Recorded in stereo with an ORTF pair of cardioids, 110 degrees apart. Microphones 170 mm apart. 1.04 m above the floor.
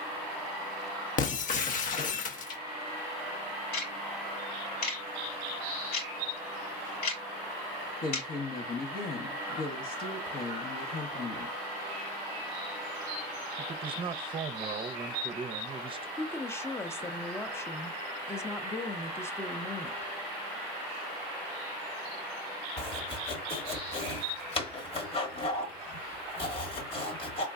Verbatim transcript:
They can never again. Billy still playing the accompaniment. If it does not foam well when put in, it is... Who can assure us that an eruption is not brewing at this very moment?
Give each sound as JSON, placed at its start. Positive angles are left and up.
{"t": 1.2, "sound": "breaking glass", "azimuth_deg": 55, "distance_m": 0.8}
{"t": 3.7, "sound": "ticking", "azimuth_deg": 65, "distance_m": 1.8}
{"t": 8.0, "sound": "a woman speaking", "azimuth_deg": 55, "distance_m": 1.0}
{"t": 13.6, "sound": "a man speaking", "azimuth_deg": -30, "distance_m": 0.7}
{"t": 16.2, "sound": "a woman speaking", "azimuth_deg": 15, "distance_m": 0.7}
{"t": 22.8, "sound": "chopping", "azimuth_deg": 35, "distance_m": 1.3}